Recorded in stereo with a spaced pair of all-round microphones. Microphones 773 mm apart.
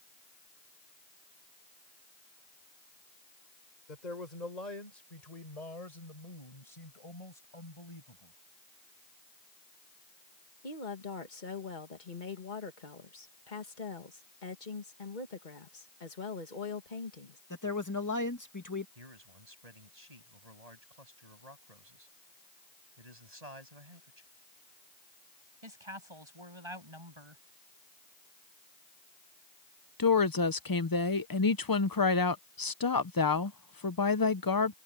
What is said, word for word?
That there was an alliance between Mars and the moon seemed almost unbelievable. He loved art so well that he made watercolors, pastels, etchings, and lithographs, as well as oil paintings. That there was an alliance between... Here is one spreading its sheet over a large cluster of rock roses. It is the size of a handkerchief. His castles were without number. Towards us came they, and each one cried out, "Stop thou, for by thy garb..."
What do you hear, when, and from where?
3.9 s a man speaking: 65° left (ahead or behind); by 8.3 s 40° left (ahead or behind)
10.6 s a woman speaking: 75° left (ahead or behind)
17.5 s a man speaking: 25° left (ahead or behind)
18.9 s a man speaking: 55° right (ahead or behind)
25.6 s a woman speaking: 35° right (ahead or behind)
30.0 s a woman speaking: 30° left (ahead or behind)